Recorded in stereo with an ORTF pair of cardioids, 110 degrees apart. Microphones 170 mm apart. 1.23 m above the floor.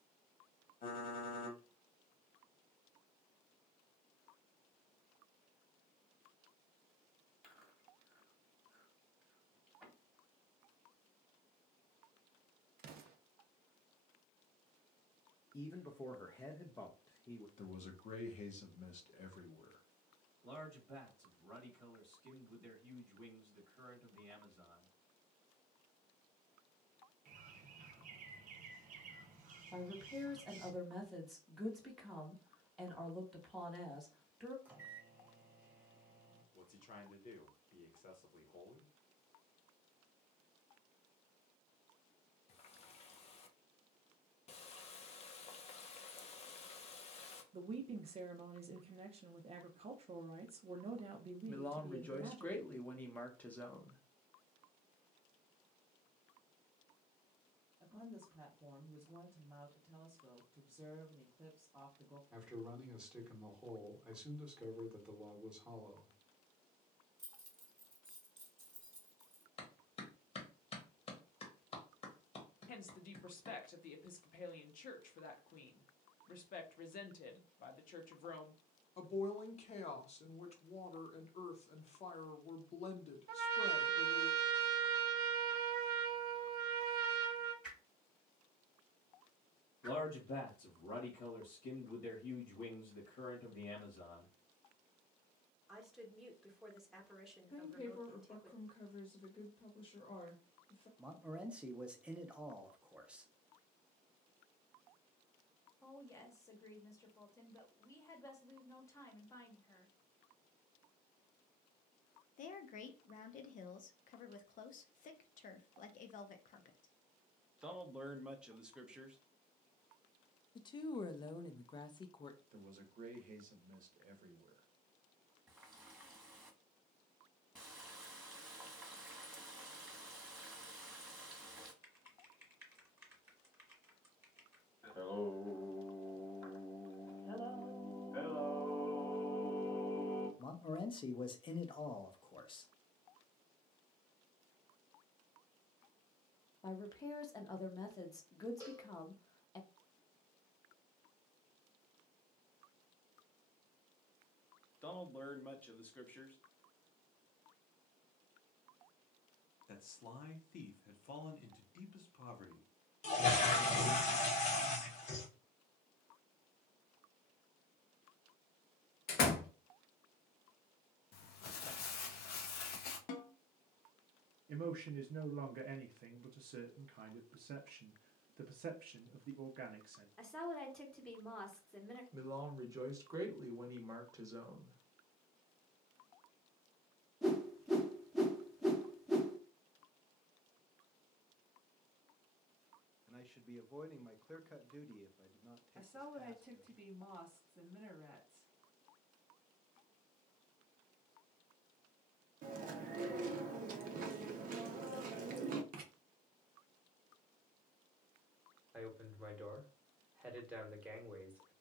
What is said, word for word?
Even before her head had bumped, he w- There was a gray haze of mist everywhere. Large bats of ruddy color skimmed with their huge wings the current of the Amazon. By repairs and other methods, goods become, and are looked upon as, durable. What's he trying to do? Be excessively holy? The weeping ceremonies in connection with agricultural rights were no doubt believed Milon to be rejoiced greatly when he marked his own. Upon this platform, he was wont to mount a telescope to observe an eclipse off the Gulf. After running a stick in the hole, I soon discovered that the log was hollow. Hence the deep respect of the Episcopalian Church for that queen. Respect resented by the Church of Rome. A boiling chaos in which water and earth and fire were blended, spread over... Large bats of ruddy color skimmed with their huge wings the current of the Amazon. I stood mute before this apparition Pen of paper or buckram covers of a good publisher are... Montmorency was in it all, of course. Oh yes, agreed Mister Fulton, but we had best lose no time in finding her. They are great, rounded hills covered with close, thick turf like a velvet carpet. Donald learned much of the scriptures. The two were alone in the grassy court. There was a gray haze of mist everywhere. Hello. Hello. Hello. Montmorency was in it all, of course. By repairs and other methods, goods become... A Donald learned much of the scriptures. That sly thief had fallen into deepest poverty. Emotion is no longer anything but a certain kind of perception, the perception of the organic sense. I saw what I took to be mosques and minute. Milon rejoiced greatly when he marked his own. And I should be avoiding my clear-cut duty if I did not take I saw what I took to be mosques and minarets. I opened my door, headed down the gangways,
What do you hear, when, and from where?
0.8 s typing on a keyboard: 70° left, 1.3 m
7.4 s chewing: straight ahead, 1.3 m
12.8 s an explosion: 65° right, 0.6 m
15.5 s a man speaking: 15° left, 0.5 m
17.6 s a man speaking: 45° left, 0.6 m
20.4 s a man speaking: 20° right, 1.1 m
27.2 s a bird: 50° right, 0.7 m
29.7 s a woman speaking: straight ahead, 1.2 m
34.6 s a microwave: 10° right, 0.5 m
36.5 s a man speaking: 55° left, 1.0 m
42.5 s a running tap: 40° left, 0.6 m
47.5 s a woman speaking: 35° right, 0.5 m
51.5 s a man speaking: 10° left, 0.8 m
57.8 s a woman speaking: 10° right, 0.7 m
62.3 s a man speaking: 5° right, 1.0 m
67.2 s keys jangling: 15° right, 1.3 m
69.6 s a clap: 40° left, 1.0 m
72.7 s a woman speaking: 55° left, 0.8 m
79.0 s a woman speaking: 40° left, 0.8 m
83.3 s a trumpet: 70° right, 0.5 m
87.6 s a whoosh: 5° right, 1.3 m
89.8 s a man speaking: 70° left, 1.2 m
95.7 s a woman speaking: straight ahead, 1.0 m
97.5 s a woman speaking: 30° left, 1.0 m
101.0 s a man speaking: 5° right, 0.7 m
105.8 s a woman speaking: 20° left, 1.0 m
112.4 s a woman speaking: 50° left, 0.6 m
117.6 s a man speaking: 5° right, 0.6 m
120.5 s a woman speaking: 30° left, 0.5 m
122.5 s a man speaking: 55° right, 0.8 m
125.5 s a running tap: 5° right, 1.4 m
131.8 s typing on a keyboard: 15° right, 1.3 m
134.8 s singing: 15° left, 1.1 m
140.4 s a man speaking: 30° left, 0.6 m
146.6 s a woman speaking: 20° left, 0.7 m
148.6 s a cowbell: 20° right, 0.7 m
154.8 s a man speaking: 10° left, 0.7 m
159.7 s a man speaking: 60° left, 0.8 m
163.0 s a toilet flushing: 45° left, 0.9 m
169.1 s a door slam: 65° left, 0.7 m
171.1 s crumpling: 70° left, 0.6 m
173.1 s a snare drum: 55° left, 0.6 m
174.5 s a man speaking: 65° right, 0.6 m
180.2 s a woman speaking: 5° left, 0.9 m
182.1 s a man speaking: 20° right, 0.9 m
187.2 s a whoosh: straight ahead, 0.8 m
193.1 s a man speaking: straight ahead, 0.5 m
195.8 s a woman speaking: 10° right, 1.3 m
202.4 s chewing: 55° right, 0.6 m
205.7 s writing: 60° right, 0.7 m
208.7 s a man speaking: 10° right, 1.1 m